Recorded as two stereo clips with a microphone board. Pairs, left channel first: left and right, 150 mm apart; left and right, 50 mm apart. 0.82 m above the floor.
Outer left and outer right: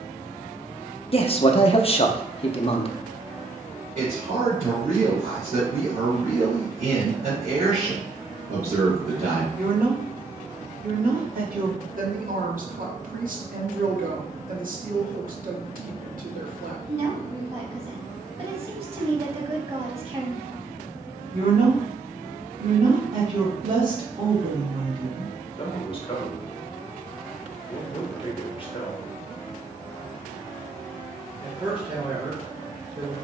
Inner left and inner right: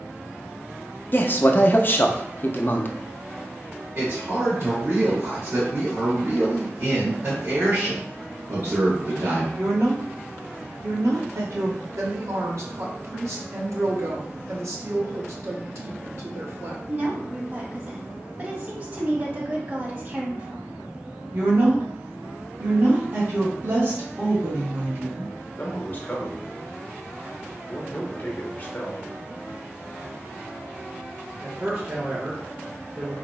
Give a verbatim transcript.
Yes, what I have shot, he demanded. It's hard to realize that we are really in an airship, observed the diver. You're not. You're not at your... Then the arms caught grease and drill gum, and the steel hooks dug deep into their flesh. No, replied Cousin, but it seems to me that the good God is caring for me. You're not. You're not at your blessed ovary, my dear. Someone was coming. No particular spell. At first, however, there were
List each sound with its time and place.
1.1 s a man speaking: 40° left (ahead or behind), 0.5 m
4.0 s a man speaking: 60° right (ahead or behind), 2.0 m
9.6 s a woman speaking: 75° right (ahead or behind), 1.2 m
12.0 s a woman speaking: 70° right (ahead or behind), 1.1 m
16.9 s a woman speaking: 40° right (ahead or behind), 1.4 m
21.3 s a woman speaking: 55° right (ahead or behind), 1.2 m
25.6 s a man speaking: 35° left (ahead or behind), 1.0 m
31.4 s a man speaking: 35° right (ahead or behind), 1.1 m